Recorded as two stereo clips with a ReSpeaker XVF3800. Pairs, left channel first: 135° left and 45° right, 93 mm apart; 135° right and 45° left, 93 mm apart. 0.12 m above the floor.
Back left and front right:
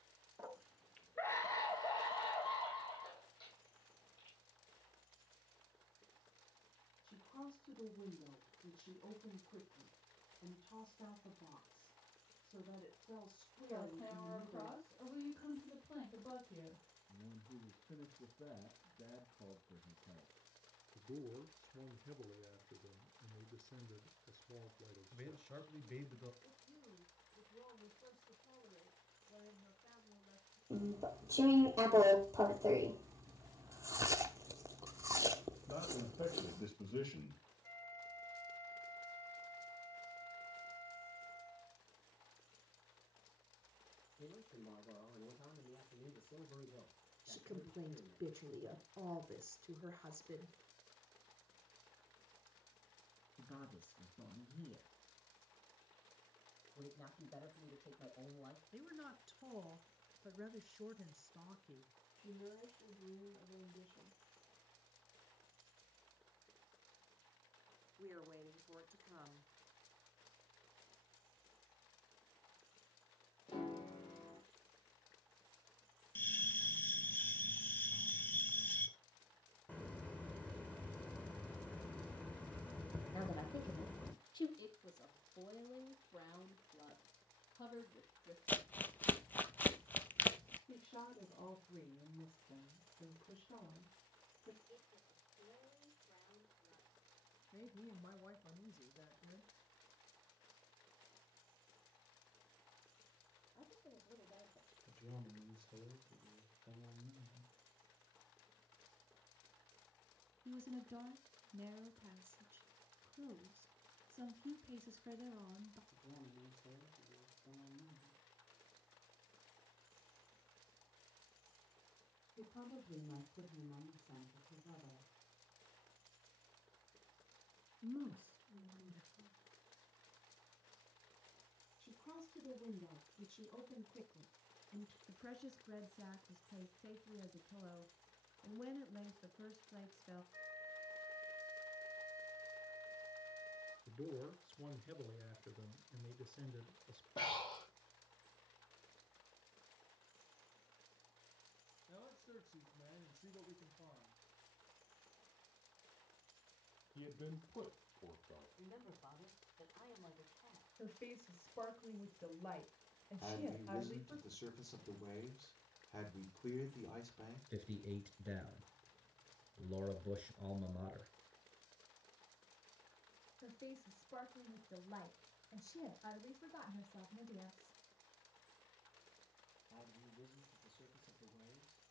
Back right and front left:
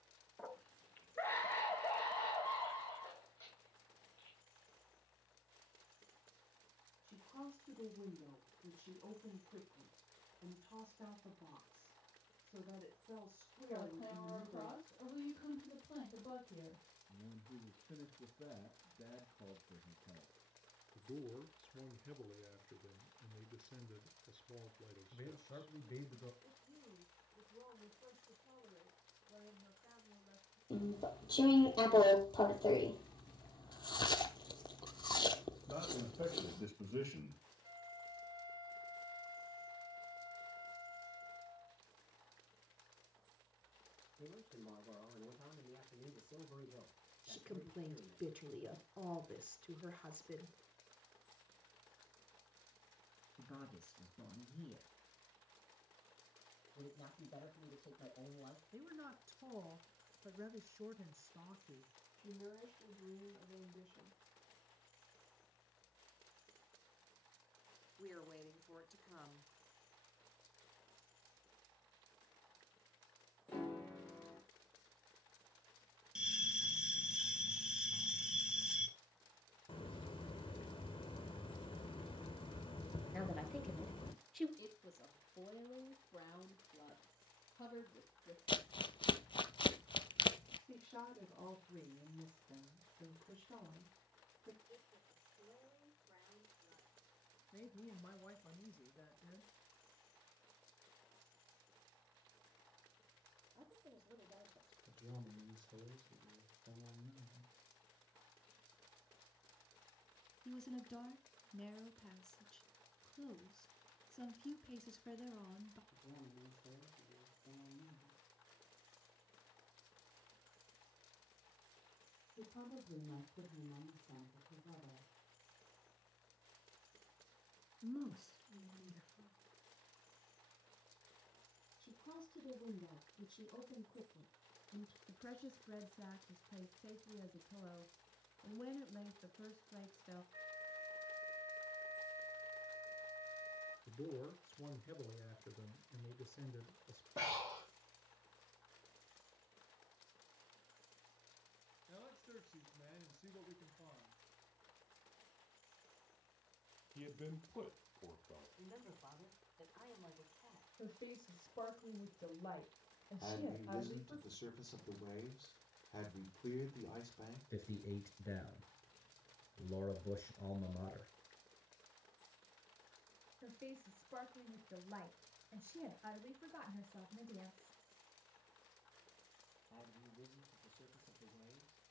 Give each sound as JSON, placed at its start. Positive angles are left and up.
{"t": 0.4, "sound": "a scream", "azimuth_deg": -60, "distance_m": 1.1}
{"t": 7.0, "sound": "a woman speaking", "azimuth_deg": 110, "distance_m": 6.5}
{"t": 13.7, "sound": "a woman speaking", "azimuth_deg": -170, "distance_m": 4.0}
{"t": 17.1, "sound": "a man speaking", "azimuth_deg": 165, "distance_m": 1.4}
{"t": 20.9, "sound": "a man speaking", "azimuth_deg": -30, "distance_m": 1.3}
{"t": 25.1, "sound": "a man speaking", "azimuth_deg": -125, "distance_m": 1.5}
{"t": 26.4, "sound": "a woman speaking", "azimuth_deg": 110, "distance_m": 4.5}
{"t": 30.7, "sound": "chewing", "azimuth_deg": -100, "distance_m": 0.7}
{"t": 35.7, "sound": "a man speaking", "azimuth_deg": 95, "distance_m": 4.0}
{"t": 37.6, "sound": "a flute", "azimuth_deg": 75, "distance_m": 0.8}
{"t": 44.2, "sound": "a man speaking", "azimuth_deg": 125, "distance_m": 8.5}
{"t": 47.2, "sound": "a woman speaking", "azimuth_deg": -15, "distance_m": 1.7}
{"t": 53.4, "sound": "a man speaking", "azimuth_deg": 165, "distance_m": 1.3}
{"t": 56.8, "sound": "a man speaking", "azimuth_deg": -165, "distance_m": 3.5}
{"t": 58.7, "sound": "a woman speaking", "azimuth_deg": 40, "distance_m": 1.3}
{"t": 62.2, "sound": "a woman speaking", "azimuth_deg": 125, "distance_m": 5.0}
{"t": 68.0, "sound": "a woman speaking", "azimuth_deg": -50, "distance_m": 1.2}
{"t": 73.5, "sound": "a piano", "azimuth_deg": 150, "distance_m": 4.0}
{"t": 76.2, "sound": "a bell", "azimuth_deg": 110, "distance_m": 1.2}
{"t": 79.7, "sound": "a hiss", "azimuth_deg": -150, "distance_m": 1.7}
{"t": 83.1, "sound": "a woman speaking", "azimuth_deg": 135, "distance_m": 2.5}
{"t": 84.6, "sound": "a woman speaking", "azimuth_deg": 175, "distance_m": 2.5}
{"t": 88.5, "sound": "crumpling", "azimuth_deg": -155, "distance_m": 0.5}
{"t": 90.7, "sound": "a woman speaking", "azimuth_deg": 125, "distance_m": 7.5}
{"t": 94.7, "sound": "a woman speaking", "azimuth_deg": 100, "distance_m": 8.5}
{"t": 97.5, "sound": "a woman speaking", "azimuth_deg": 165, "distance_m": 1.4}
{"t": 103.5, "sound": "a woman speaking", "azimuth_deg": 85, "distance_m": 4.0}
{"t": 104.9, "sound": "a man speaking", "azimuth_deg": 70, "distance_m": 3.5}
{"t": 110.5, "sound": "a woman speaking", "azimuth_deg": -60, "distance_m": 1.2}
{"t": 115.9, "sound": "a man speaking", "azimuth_deg": 180, "distance_m": 3.5}
{"t": 122.4, "sound": "a woman speaking", "azimuth_deg": 180, "distance_m": 4.5}
{"t": 127.8, "sound": "a woman speaking", "azimuth_deg": -40, "distance_m": 1.5}
{"t": 131.8, "sound": "a woman speaking", "azimuth_deg": -155, "distance_m": 3.0}
{"t": 135.1, "sound": "a woman speaking", "azimuth_deg": -155, "distance_m": 1.2}
{"t": 140.3, "sound": "a flute", "azimuth_deg": 0, "distance_m": 0.6}
{"t": 143.9, "sound": "a man speaking", "azimuth_deg": -115, "distance_m": 1.3}
{"t": 147.2, "sound": "breathing", "azimuth_deg": 100, "distance_m": 5.0}
{"t": 151.9, "sound": "a man speaking", "azimuth_deg": 125, "distance_m": 2.5}
{"t": 156.9, "sound": "a man speaking", "azimuth_deg": 150, "distance_m": 2.0}
{"t": 158.6, "sound": "a man speaking", "azimuth_deg": 135, "distance_m": 9.5}
{"t": 160.8, "sound": "a woman speaking", "azimuth_deg": -160, "distance_m": 2.5}
{"t": 163.2, "sound": "a man speaking", "azimuth_deg": -175, "distance_m": 3.5}
{"t": 167.5, "sound": "a man speaking", "azimuth_deg": -110, "distance_m": 1.4}
{"t": 173.4, "sound": "a woman speaking", "azimuth_deg": 105, "distance_m": 2.5}
{"t": 179.7, "sound": "a man speaking", "azimuth_deg": 155, "distance_m": 3.5}